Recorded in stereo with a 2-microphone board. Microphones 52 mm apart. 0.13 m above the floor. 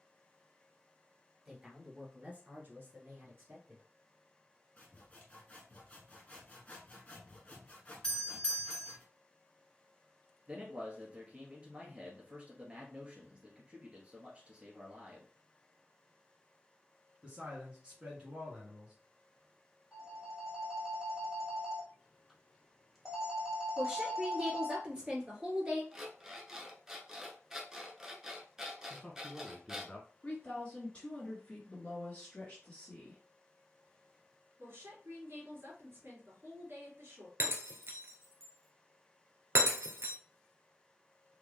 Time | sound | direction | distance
1.4 | a man speaking | 10° right (ahead or behind) | 2 m
4.8 | sawing | 30° left (ahead or behind) | 1.2 m
8.0 | a doorbell | 15° left (ahead or behind) | 1.9 m
10.5 | a man speaking | 25° right (ahead or behind) | 1.8 m
17.2 | a man speaking | 20° right (ahead or behind) | 1.7 m
19.9 | a phone ringing | 5° right (ahead or behind) | 1.8 m
23.8 | a woman speaking | 20° right (ahead or behind) | 2 m
25.9 | an alarm clock | 10° right (ahead or behind) | 0.9 m
28.9 | a man speaking | 15° left (ahead or behind) | 1.2 m
30.2 | a woman speaking | 30° left (ahead or behind) | 2 m
34.6 | a woman speaking | 50° right (ahead or behind) | 2.5 m
37.4 | breaking glass | 55° right (ahead or behind) | 0.7 m